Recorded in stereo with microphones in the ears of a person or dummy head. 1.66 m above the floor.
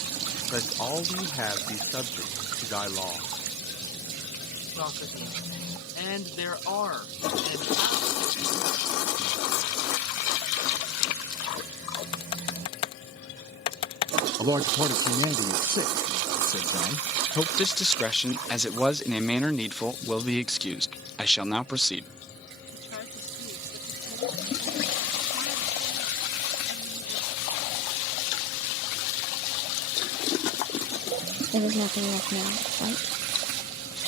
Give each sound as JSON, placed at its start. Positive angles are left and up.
{"t": 0.5, "sound": "a man speaking", "side_deg": 5}
{"t": 4.8, "sound": "a man speaking", "side_deg": 75}
{"t": 11.9, "sound": "typing on a keyboard", "side_deg": 20}
{"t": 14.4, "sound": "a man speaking", "side_deg": -25}
{"t": 17.4, "sound": "a man speaking", "side_deg": -5}
{"t": 22.7, "sound": "a woman speaking", "side_deg": 60}
{"t": 31.5, "sound": "a woman speaking", "side_deg": -30}